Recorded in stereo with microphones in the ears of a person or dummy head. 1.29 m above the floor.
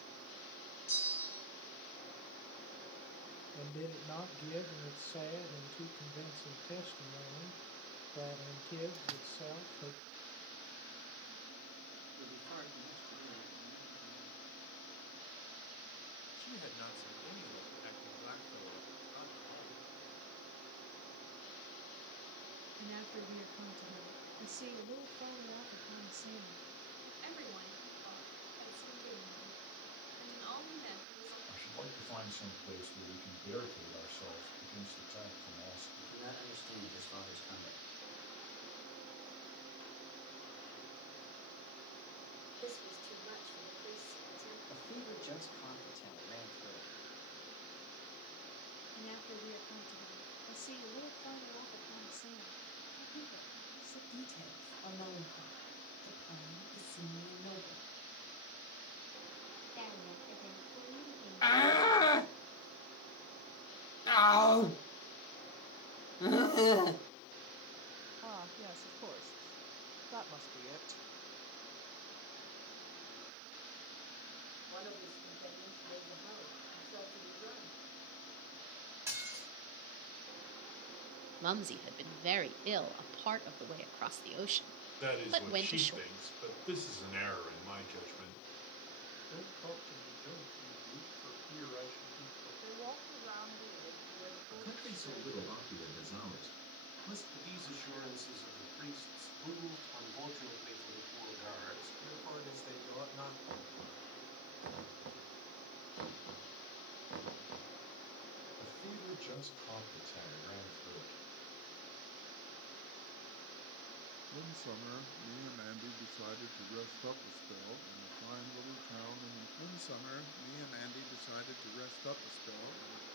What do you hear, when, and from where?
0.9 s a bell: 10° left (ahead or behind), 6 m
3.5 s a man speaking: 5° left (ahead or behind), 1.5 m
8.9 s a splash: 35° right (ahead or behind), 0.5 m
12.2 s a man speaking: 75° right (ahead or behind), 2.5 m
16.4 s a man speaking: 70° left (ahead or behind), 1.3 m
22.8 s a woman speaking: 55° right (ahead or behind), 1.2 m
27.2 s a woman speaking: 75° right (ahead or behind), 3 m
31.5 s a man speaking: 5° left (ahead or behind), 5 m
36.0 s a man speaking: 10° right (ahead or behind), 4.5 m
42.6 s a woman speaking: 20° right (ahead or behind), 4 m
44.7 s a man speaking: 15° left (ahead or behind), 2.5 m
49.0 s a woman speaking: 40° left (ahead or behind), 1.8 m
54.1 s a woman speaking: 35° left (ahead or behind), 3 m
59.8 s a woman speaking: 25° left (ahead or behind), 5.5 m
61.4 s a shout: 25° left (ahead or behind), 1.4 m
68.2 s a woman speaking: 20° right (ahead or behind), 0.7 m
74.7 s a woman speaking: centre (ahead or behind), 4.5 m
79.1 s dishes clattering: 15° right (ahead or behind), 4 m
81.4 s a woman speaking: 45° right (ahead or behind), 0.7 m
85.0 s a man speaking: 10° right (ahead or behind), 3.5 m
89.3 s a man speaking: centre (ahead or behind), 5 m
92.6 s a woman speaking: 25° right (ahead or behind), 1.6 m
94.5 s a man speaking: 10° right (ahead or behind), 6 m
97.3 s a man speaking: centre (ahead or behind), 7.5 m
102.0 s a man speaking: 15° right (ahead or behind), 5 m
103.5 s knocking: 65° right (ahead or behind), 0.9 m
108.6 s a man speaking: 20° left (ahead or behind), 5.5 m
114.3 s a man speaking: 60° right (ahead or behind), 0.5 m
119.6 s a man speaking: 50° left (ahead or behind), 0.7 m